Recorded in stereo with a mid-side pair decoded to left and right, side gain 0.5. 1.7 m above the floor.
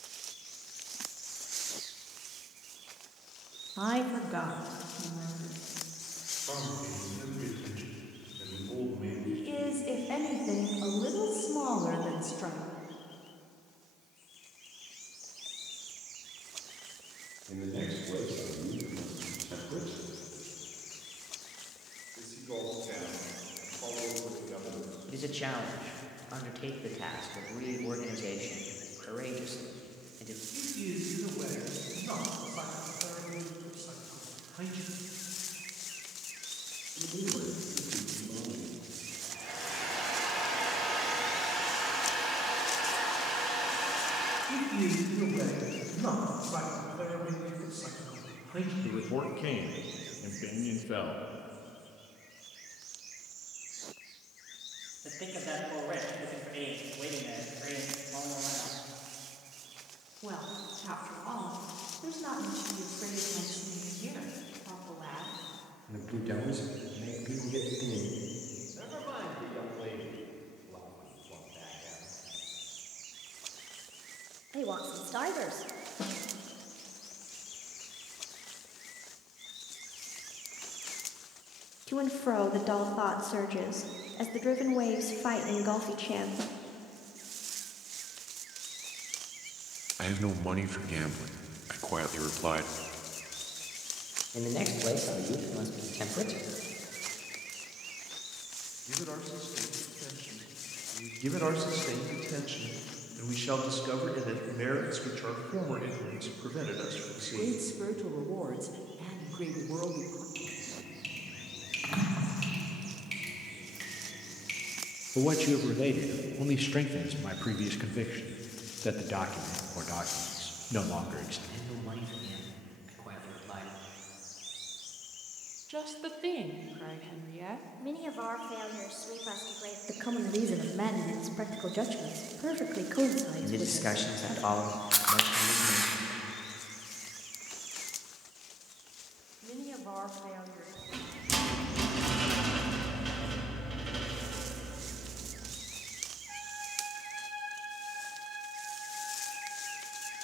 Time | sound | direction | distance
3.8 | a woman speaking | 25° right | 0.6 m
6.5 | a man speaking | 30° right | 3 m
9.2 | a woman speaking | 30° left | 1.1 m
17.5 | a man speaking | 50° right | 1.2 m
22.2 | a man speaking | 30° right | 3 m
25.1 | a man speaking | 5° left | 1.3 m
30.5 | a man speaking | 65° right | 2 m
37.0 | a man speaking | 30° right | 2 m
39.3 | a hair dryer | 70° right | 2 m
44.5 | a man speaking | 35° right | 2.5 m
48.8 | a man speaking | 70° left | 0.6 m
55.0 | a man speaking | 40° right | 2.5 m
60.2 | a woman speaking | 40° right | 1.8 m
65.9 | a man speaking | 15° right | 2.5 m
68.7 | a man speaking | 15° right | 2.5 m
74.5 | a woman speaking | 65° right | 0.7 m
76.0 | a snare drum | 40° left | 0.9 m
81.9 | a woman speaking | 60° left | 0.7 m
86.4 | a snare drum | 20° right | 0.6 m
90.0 | a man speaking | 30° right | 0.5 m
94.3 | a man speaking | 25° left | 1.2 m
98.9 | a man speaking | 15° left | 1.2 m
101.2 | a man speaking | 35° right | 1.2 m
107.3 | a woman speaking | 30° right | 1.0 m
110.3 | dripping | 15° right | 2 m
115.2 | a man speaking | 15° left | 0.8 m
121.5 | a man speaking | 40° right | 1.8 m
125.7 | a woman speaking | 30° right | 0.8 m
127.8 | a woman speaking | straight ahead | 0.9 m
129.9 | a woman speaking | 20° right | 0.9 m
133.4 | a man speaking | 35° left | 1.0 m
134.9 | a camera shutter | straight ahead | 0.7 m
139.4 | a woman speaking | 25° right | 1.2 m
140.8 | a rattle | 35° right | 0.9 m
146.3 | a trumpet | 35° right | 2.5 m